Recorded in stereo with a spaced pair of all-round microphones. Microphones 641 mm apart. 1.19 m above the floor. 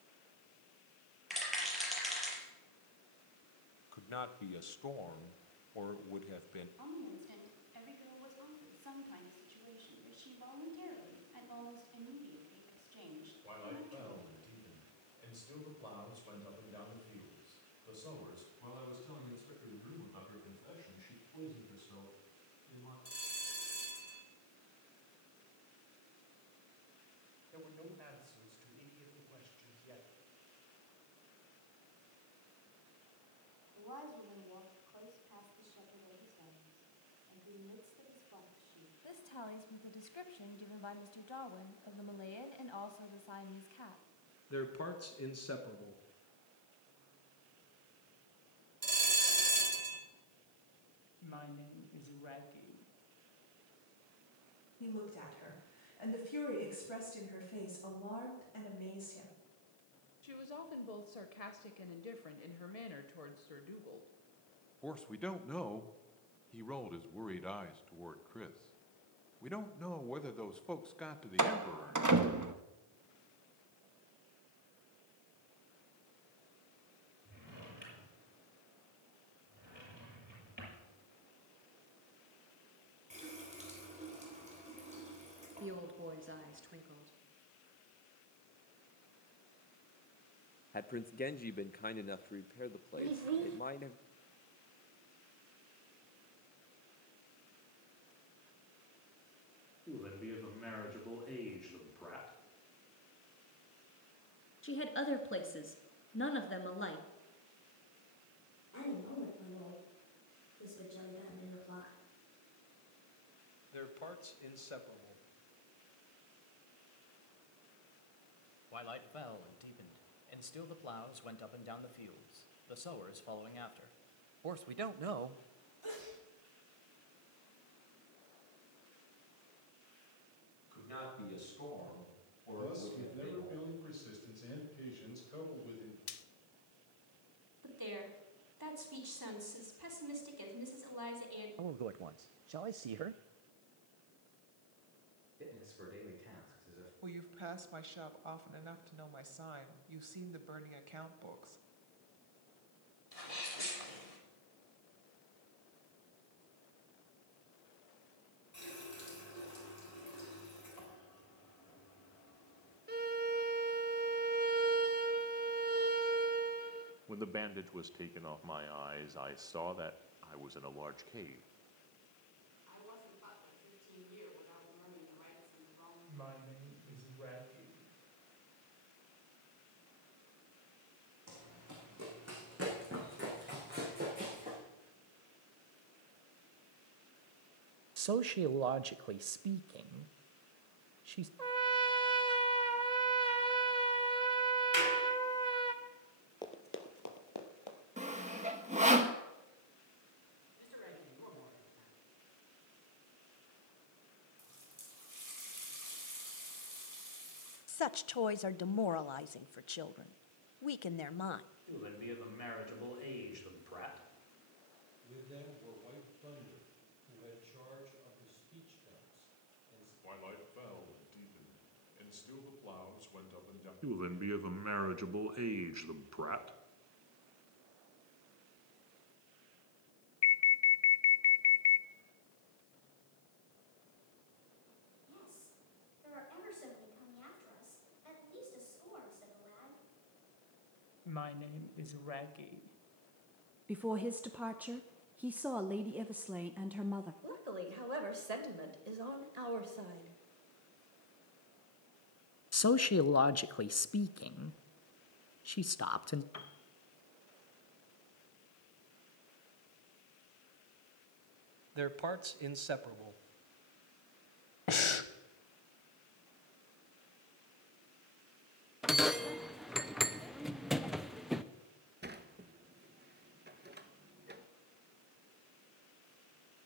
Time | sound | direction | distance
1.3 | a rattle | centre (ahead or behind) | 5 m
3.9 | a man speaking | 50° left (ahead or behind) | 0.9 m
6.8 | a woman speaking | 35° right (ahead or behind) | 4 m
13.4 | a man speaking | 70° left (ahead or behind) | 5.5 m
18.6 | a man speaking | 45° left (ahead or behind) | 7.5 m
23.1 | a bell | 20° left (ahead or behind) | 3.5 m
27.5 | a man speaking | 75° right (ahead or behind) | 4 m
33.8 | a woman speaking | 35° right (ahead or behind) | 3 m
39.0 | a woman speaking | 45° left (ahead or behind) | 1.5 m
44.5 | a man speaking | 25° left (ahead or behind) | 1.2 m
48.8 | a bell | 60° right (ahead or behind) | 2 m
51.2 | a woman speaking | 45° left (ahead or behind) | 1.4 m
54.8 | a woman speaking | 45° left (ahead or behind) | 3 m
60.2 | a woman speaking | 65° left (ahead or behind) | 1.2 m
64.8 | a man speaking | centre (ahead or behind) | 1.1 m
71.4 | a door slam | 30° right (ahead or behind) | 0.9 m
77.2 | a drawer | 15° right (ahead or behind) | 7 m
83.1 | a running tap | 10° right (ahead or behind) | 3.5 m
85.6 | a woman speaking | 20° right (ahead or behind) | 2 m
90.7 | a man speaking | 15° left (ahead or behind) | 0.5 m
93.0 | a child speaking | 80° right | 0.9 m
99.9 | a man speaking | centre (ahead or behind) | 3 m
104.6 | a woman speaking | 20° left (ahead or behind) | 1.6 m
108.7 | a woman speaking | 25° left (ahead or behind) | 5 m
113.7 | a man speaking | 55° left (ahead or behind) | 1.7 m
118.7 | a man speaking | 55° left (ahead or behind) | 1.3 m
124.4 | a man speaking | 60° right (ahead or behind) | 0.8 m
125.8 | a sneeze | 50° right (ahead or behind) | 4.5 m
130.7 | a man speaking | 60° left (ahead or behind) | 8 m
132.6 | a man speaking | 80° left | 5.5 m
136.1 | frying | 65° left (ahead or behind) | 0.8 m
137.6 | a woman speaking | 35° right (ahead or behind) | 3 m
141.6 | a man speaking | 65° right (ahead or behind) | 0.5 m
145.4 | a man speaking | 20° right (ahead or behind) | 4.5 m
147.0 | a woman speaking | 50° right (ahead or behind) | 1.3 m
153.1 | a sneeze | 60° left (ahead or behind) | 4 m
158.5 | a running tap | 80° left | 5.5 m
162.9 | a violin | 15° right (ahead or behind) | 0.9 m
167.1 | a man speaking | 5° right (ahead or behind) | 0.7 m
172.7 | a woman speaking | 25° left (ahead or behind) | 6.5 m
176.1 | a woman speaking | 70° right (ahead or behind) | 4.5 m
181.3 | running footsteps | 30° right (ahead or behind) | 4.5 m
188.0 | a man speaking | 75° right (ahead or behind) | 0.6 m
191.4 | a trumpet | 75° right (ahead or behind) | 1.2 m
194.7 | a clap | 55° left (ahead or behind) | 7 m
196.4 | running footsteps | 5° left (ahead or behind) | 1.4 m
198.0 | sawing | 10° right (ahead or behind) | 1.2 m
200.6 | a man speaking | 35° left (ahead or behind) | 5 m
204.4 | a running tap | 30° right (ahead or behind) | 3.5 m
207.7 | a woman speaking | 50° left (ahead or behind) | 0.6 m
211.7 | a man speaking | 65° left (ahead or behind) | 3.5 m
215.0 | a man speaking | 10° right (ahead or behind) | 6 m
220.0 | a man speaking | 75° left (ahead or behind) | 2.5 m
223.8 | a man speaking | 25° right (ahead or behind) | 1.0 m
230.2 | an alarm | 65° left (ahead or behind) | 0.5 m
235.1 | a woman speaking | 55° left (ahead or behind) | 7.5 m
241.1 | a woman speaking | 65° left (ahead or behind) | 1.1 m
243.7 | a woman speaking | 5° right (ahead or behind) | 0.8 m
247.2 | a woman speaking | 75° right (ahead or behind) | 2 m
252.5 | a man speaking | 25° left (ahead or behind) | 0.5 m
256.3 | a piano | 65° left (ahead or behind) | 1.0 m
261.8 | a man speaking | 45° right (ahead or behind) | 0.8 m
264.7 | breathing | 50° left (ahead or behind) | 0.8 m
268.8 | a bell | centre (ahead or behind) | 0.6 m
272.0 | a sliding door | 15° right (ahead or behind) | 0.7 m